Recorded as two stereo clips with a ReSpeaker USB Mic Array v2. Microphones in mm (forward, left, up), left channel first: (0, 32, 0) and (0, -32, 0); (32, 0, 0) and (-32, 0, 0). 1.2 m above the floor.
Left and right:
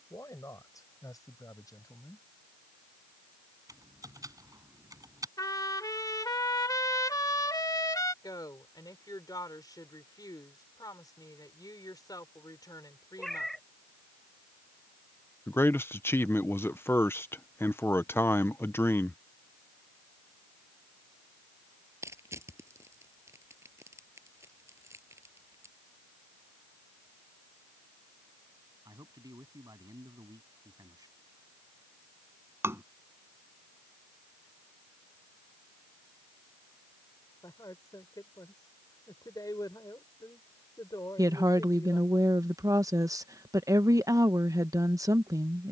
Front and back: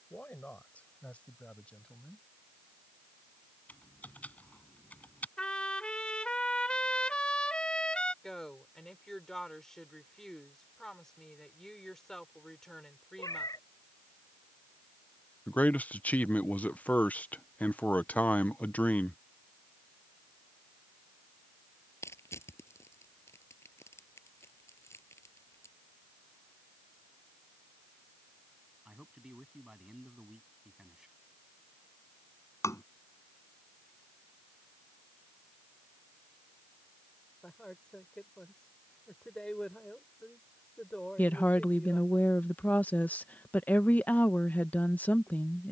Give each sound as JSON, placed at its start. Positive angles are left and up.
{"t": 0.1, "sound": "a man speaking", "azimuth_deg": 60}
{"t": 3.7, "sound": "typing on a keyboard", "azimuth_deg": -65}
{"t": 5.4, "sound": "a trumpet", "azimuth_deg": 70}
{"t": 8.2, "sound": "a woman speaking", "azimuth_deg": 80}
{"t": 13.2, "sound": "a cat meowing", "azimuth_deg": 5}
{"t": 15.5, "sound": "a man speaking", "azimuth_deg": 55}
{"t": 22.0, "sound": "crushing", "azimuth_deg": -45}
{"t": 28.9, "sound": "a man speaking", "azimuth_deg": -100}
{"t": 32.6, "sound": "tapping", "azimuth_deg": -40}
{"t": 37.4, "sound": "a man speaking", "azimuth_deg": 75}
{"t": 41.2, "sound": "a woman speaking", "azimuth_deg": -65}